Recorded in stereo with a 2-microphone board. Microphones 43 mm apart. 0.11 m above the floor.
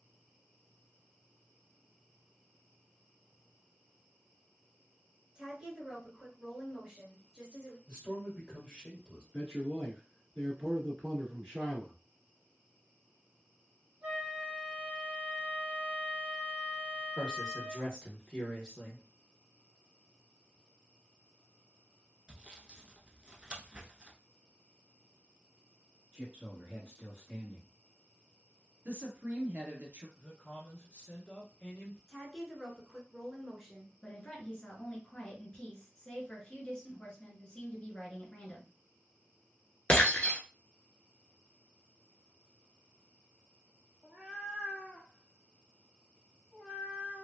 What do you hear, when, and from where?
5.3 s a woman speaking: 15° right (ahead or behind), 2 m
7.9 s a man speaking: 10° left (ahead or behind), 2.0 m
9.3 s a man speaking: 15° right (ahead or behind), 1.8 m
14.0 s a flute: 25° right (ahead or behind), 2 m
17.2 s a man speaking: 15° left (ahead or behind), 1.2 m
22.3 s sawing: 20° right (ahead or behind), 0.7 m
26.1 s a man speaking: 10° right (ahead or behind), 1.5 m
28.9 s a woman speaking: 45° right (ahead or behind), 1.5 m
30.2 s a man speaking: 20° left (ahead or behind), 1.2 m
32.1 s a woman speaking: centre (ahead or behind), 1.1 m
34.0 s a woman speaking: 20° left (ahead or behind), 1.5 m
39.9 s breaking glass: 25° left (ahead or behind), 0.9 m
44.0 s a cat meowing: 10° right (ahead or behind), 1.4 m